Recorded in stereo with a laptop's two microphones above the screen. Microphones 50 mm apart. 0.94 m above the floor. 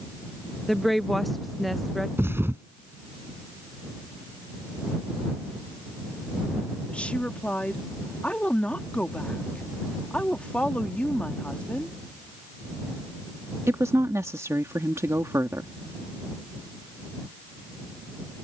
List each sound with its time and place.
0.7 s a woman speaking: centre (ahead or behind)
2.2 s a thud: 50° right (ahead or behind)
6.9 s a woman speaking: 25° left (ahead or behind)
13.7 s a woman speaking: 70° right (ahead or behind)